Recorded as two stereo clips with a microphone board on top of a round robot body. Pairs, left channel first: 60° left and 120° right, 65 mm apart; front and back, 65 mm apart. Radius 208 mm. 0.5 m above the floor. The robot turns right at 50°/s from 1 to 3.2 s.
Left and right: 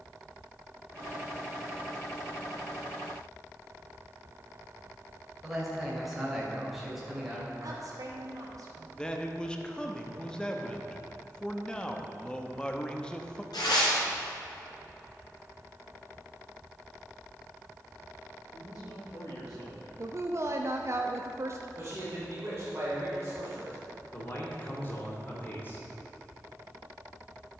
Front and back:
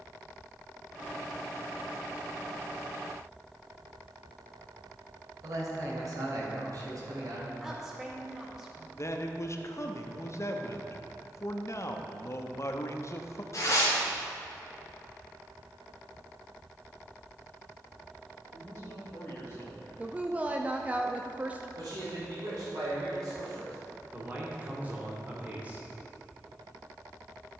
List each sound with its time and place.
5.4 s a man speaking: 150° left, 3 m
7.6 s a woman speaking: 100° right, 2.5 m
9.0 s a man speaking: 10° right, 1.2 m
13.5 s tearing paper: 45° left, 2.5 m
18.5 s a man speaking: 55° left, 2.5 m
20.0 s a woman speaking: 120° right, 1.0 m
21.8 s a man speaking: straight behind, 3.5 m
24.1 s a man speaking: 115° left, 2.5 m